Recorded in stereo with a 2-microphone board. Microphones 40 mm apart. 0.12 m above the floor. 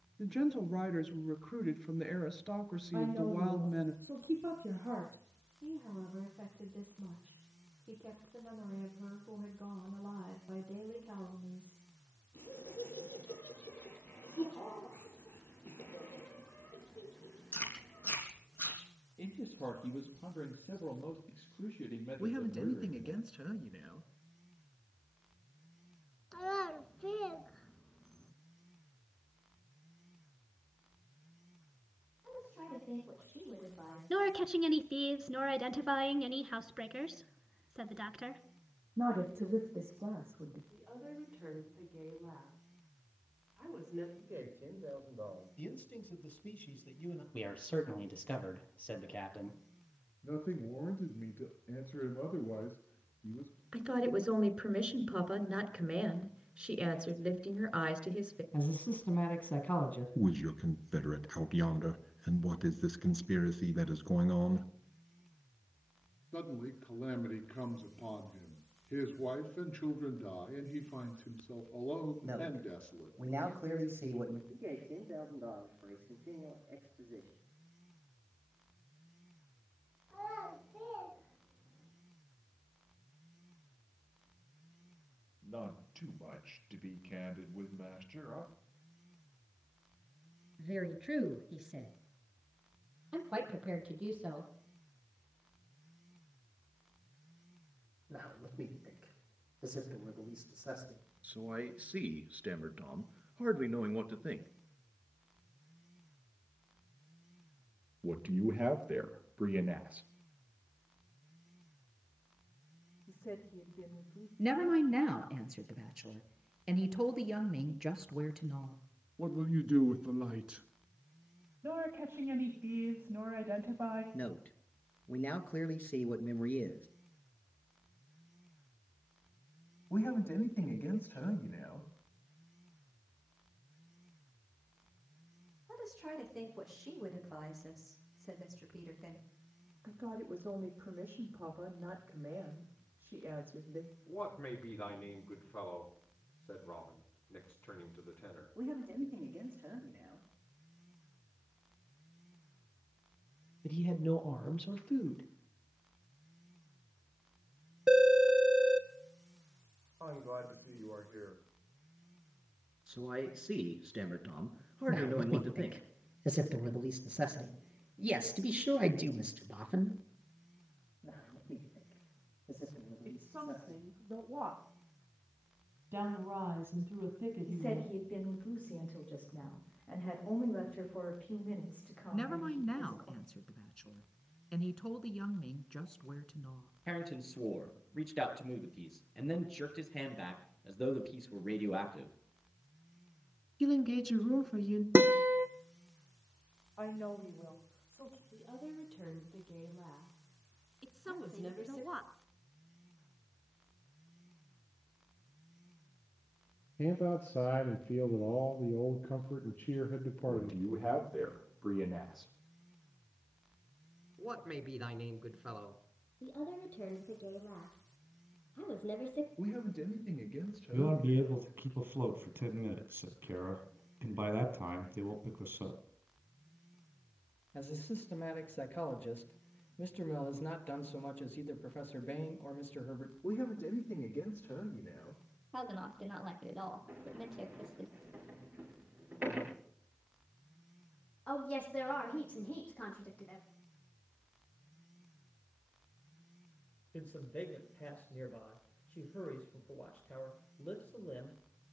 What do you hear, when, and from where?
0.2 s a woman speaking: 10° left (ahead or behind), 2 m
2.9 s a woman speaking: 70° right (ahead or behind), 4 m
5.6 s a woman speaking: 20° right (ahead or behind), 3.5 m
12.3 s laughter: 55° left (ahead or behind), 4.5 m
17.5 s chewing: 75° left (ahead or behind), 4 m
19.2 s a man speaking: 60° left (ahead or behind), 2.5 m
22.2 s a man speaking: 20° right (ahead or behind), 1.1 m
26.3 s a child speaking: 15° left (ahead or behind), 0.8 m
32.2 s a woman speaking: 10° left (ahead or behind), 8 m
34.1 s a woman speaking: 15° right (ahead or behind), 1.2 m
39.0 s a woman speaking: 75° right (ahead or behind), 6.5 m
40.7 s a woman speaking: 15° right (ahead or behind), 10 m
44.2 s a man speaking: 60° right (ahead or behind), 5 m
45.6 s a man speaking: 45° left (ahead or behind), 3 m
47.3 s a man speaking: 35° left (ahead or behind), 3 m
50.2 s a man speaking: 55° left (ahead or behind), 5 m
53.7 s a woman speaking: 25° right (ahead or behind), 1.8 m
58.5 s a man speaking: 45° left (ahead or behind), 3.5 m
60.1 s a man speaking: centre (ahead or behind), 1.4 m
66.3 s a man speaking: 45° left (ahead or behind), 2.5 m
72.2 s a man speaking: 65° right (ahead or behind), 7 m
74.5 s a man speaking: 50° right (ahead or behind), 8 m
80.1 s a child speaking: 10° left (ahead or behind), 8.5 m
85.4 s a man speaking: 5° right (ahead or behind), 3 m
90.6 s a woman speaking: 10° right (ahead or behind), 1.7 m
93.1 s a woman speaking: 25° right (ahead or behind), 3.5 m
98.1 s a man speaking: 20° right (ahead or behind), 8 m
101.2 s a man speaking: 35° right (ahead or behind), 1.5 m
108.0 s a man speaking: 35° right (ahead or behind), 1.8 m
113.1 s a woman speaking: 80° left, 5.5 m
114.4 s a woman speaking: 10° right (ahead or behind), 1.9 m
119.2 s a man speaking: 25° right (ahead or behind), 1.2 m
121.6 s a woman speaking: 65° right (ahead or behind), 7 m
124.1 s a man speaking: 45° left (ahead or behind), 1.7 m
129.9 s a man speaking: 65° left (ahead or behind), 5.5 m
135.7 s a woman speaking: centre (ahead or behind), 6 m
139.8 s a woman speaking: 50° right (ahead or behind), 6.5 m
144.1 s a man speaking: 65° left (ahead or behind), 7.5 m
148.6 s a man speaking: 50° right (ahead or behind), 7.5 m
153.6 s a woman speaking: 35° left (ahead or behind), 3 m
157.9 s a phone ringing: 20° right (ahead or behind), 1.3 m
160.0 s a man speaking: 65° right (ahead or behind), 4.5 m
162.9 s a man speaking: 15° right (ahead or behind), 1.8 m
164.9 s a man speaking: 25° right (ahead or behind), 2.5 m
171.0 s a man speaking: 70° left (ahead or behind), 7.5 m
173.1 s a woman speaking: 45° right (ahead or behind), 5.5 m
175.9 s a woman speaking: 70° right (ahead or behind), 3 m
177.5 s a woman speaking: 35° left (ahead or behind), 8.5 m
182.1 s a woman speaking: 15° left (ahead or behind), 1.0 m
186.9 s a man speaking: 10° left (ahead or behind), 3 m
193.6 s a woman speaking: 5° left (ahead or behind), 1.4 m
194.9 s a guitar: 70° right (ahead or behind), 1.1 m
196.8 s a woman speaking: 75° left (ahead or behind), 7.5 m
198.3 s a woman speaking: 15° left (ahead or behind), 3 m
200.8 s a woman speaking: 15° right (ahead or behind), 1.3 m
206.8 s a man speaking: 50° left (ahead or behind), 1.9 m
210.3 s a man speaking: centre (ahead or behind), 5.5 m
214.2 s a man speaking: 20° right (ahead or behind), 1.6 m
216.2 s a woman speaking: 45° left (ahead or behind), 3.5 m
219.4 s a man speaking: 5° left (ahead or behind), 2.5 m
220.7 s a man speaking: 65° right (ahead or behind), 3 m
227.5 s a man speaking: 55° left (ahead or behind), 3 m
233.2 s a man speaking: 75° left (ahead or behind), 5.5 m
235.5 s a woman speaking: centre (ahead or behind), 4 m
236.9 s a sliding door: 35° right (ahead or behind), 8.5 m
241.3 s a woman speaking: 35° left (ahead or behind), 6 m
246.9 s a man speaking: 45° left (ahead or behind), 3 m